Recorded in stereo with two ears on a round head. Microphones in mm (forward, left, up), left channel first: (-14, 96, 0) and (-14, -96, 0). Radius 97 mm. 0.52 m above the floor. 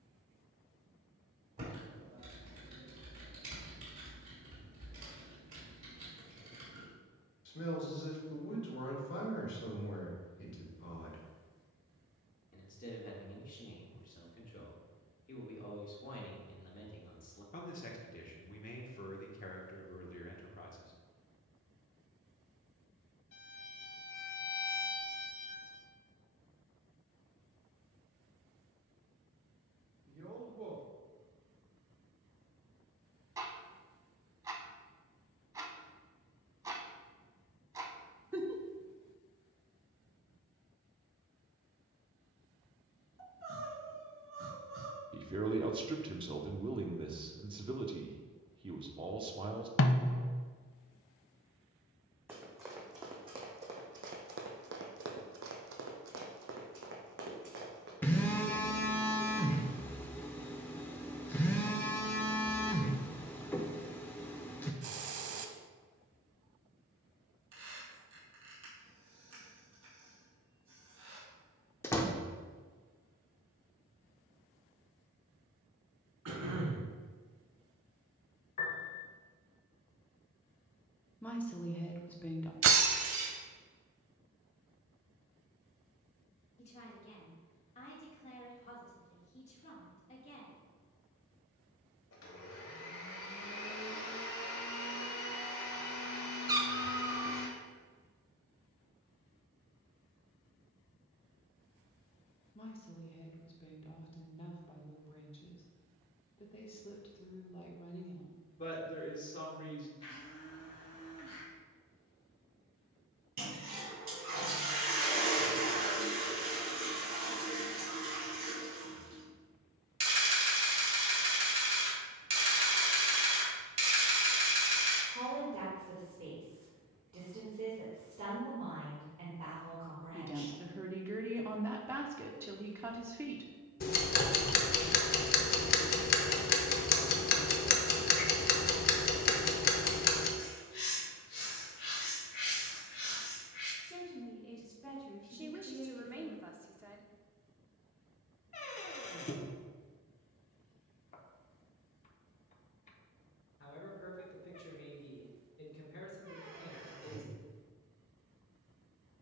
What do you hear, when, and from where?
1.6 s typing on a keyboard: 35° right (ahead or behind), 2.5 m
7.5 s a man speaking: 60° left (ahead or behind), 1.7 m
12.5 s a man speaking: 40° left (ahead or behind), 1.3 m
17.5 s a man speaking: 40° left (ahead or behind), 1.0 m
23.3 s a violin: 65° left (ahead or behind), 2 m
30.1 s a man speaking: 50° right (ahead or behind), 2 m
33.4 s ticking: 15° right (ahead or behind), 0.7 m
38.3 s a giggle: 10° right (ahead or behind), 0.5 m
43.2 s crying: 65° right (ahead or behind), 1.3 m
45.1 s a man speaking: 25° right (ahead or behind), 0.7 m
49.8 s a snare drum: 60° left (ahead or behind), 0.6 m
52.3 s running footsteps: 10° right (ahead or behind), 1.8 m; by 57.9 s 55° right (ahead or behind), 2 m
58.0 s a phone buzzing: 10° left (ahead or behind), 0.5 m
64.8 s a hiss: 75° right (ahead or behind), 0.7 m
67.5 s a squeak: 55° right (ahead or behind), 2.5 m
71.8 s a door slam: 10° left (ahead or behind), 0.7 m
76.2 s throat clearing: 85° right, 1.9 m
78.6 s a piano: 45° left (ahead or behind), 1.2 m
81.2 s a woman speaking: 5° left (ahead or behind), 0.6 m
82.6 s breaking glass: 65° right (ahead or behind), 1.0 m
86.6 s a woman speaking: 30° left (ahead or behind), 1.4 m
92.1 s a blender: 75° left (ahead or behind), 1.4 m
96.5 s a cat meowing: 15° right (ahead or behind), 0.6 m
102.5 s a woman speaking: 25° left (ahead or behind), 1.0 m
108.6 s a woman speaking: 40° left (ahead or behind), 1.6 m
110.0 s a blender: 30° left (ahead or behind), 2.5 m
113.4 s a toilet flushing: 45° right (ahead or behind), 2.5 m
120.0 s a camera shutter: 30° right (ahead or behind), 2.5 m
125.1 s a woman speaking: 40° right (ahead or behind), 1.6 m
130.1 s a woman speaking: 10° right (ahead or behind), 0.7 m
133.8 s ticking: 40° left (ahead or behind), 0.6 m
140.4 s a bird: 50° left (ahead or behind), 2.5 m
143.8 s a woman speaking: 5° left (ahead or behind), 1.2 m
145.3 s a woman speaking: 10° right (ahead or behind), 0.7 m
148.5 s a squeak: 35° left (ahead or behind), 0.6 m
153.6 s a man speaking: 50° left (ahead or behind), 1.3 m
156.2 s a squeak: 20° right (ahead or behind), 2 m